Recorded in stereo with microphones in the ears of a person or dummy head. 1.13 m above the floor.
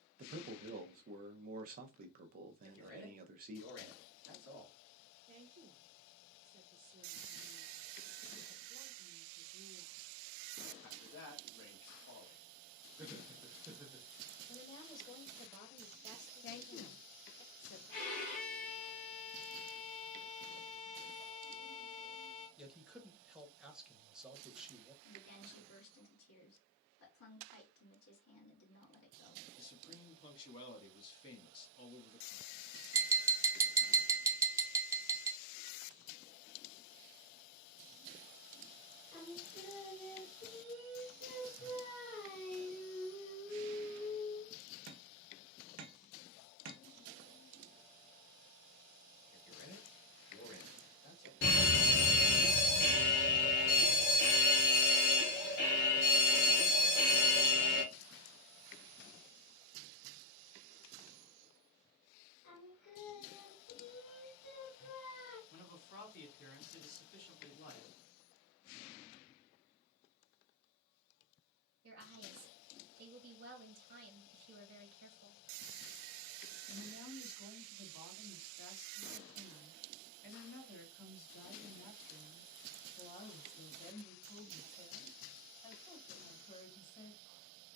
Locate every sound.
0.2 s a man speaking: 45° right (ahead or behind), 0.5 m
2.6 s a man speaking: 85° left, 2.5 m
5.3 s a woman speaking: 40° right (ahead or behind), 0.6 m
10.8 s a man speaking: 75° left (ahead or behind), 1.0 m
13.0 s laughter: 10° right (ahead or behind), 0.8 m
14.5 s a woman speaking: 20° left (ahead or behind), 1.0 m
16.4 s a woman speaking: 50° left (ahead or behind), 0.6 m
17.9 s a violin: 85° left, 1.6 m
22.6 s a man speaking: 5° right (ahead or behind), 0.8 m
25.0 s a woman speaking: 80° left, 2 m
29.6 s a man speaking: 25° left (ahead or behind), 1.4 m
32.9 s tapping: 20° right (ahead or behind), 0.6 m
39.1 s singing: 60° left (ahead or behind), 1.8 m
44.9 s hammering: 70° right (ahead or behind), 0.9 m
49.3 s a man speaking: 55° left (ahead or behind), 2 m
51.4 s a fire alarm: 55° left (ahead or behind), 1.9 m
62.4 s singing: 80° left, 1.5 m
65.5 s a man speaking: 50° left (ahead or behind), 2.5 m
71.8 s a woman speaking: 75° right (ahead or behind), 1.1 m
76.7 s a woman speaking: 85° left, 2.5 m
83.0 s a woman speaking: 25° left (ahead or behind), 1.1 m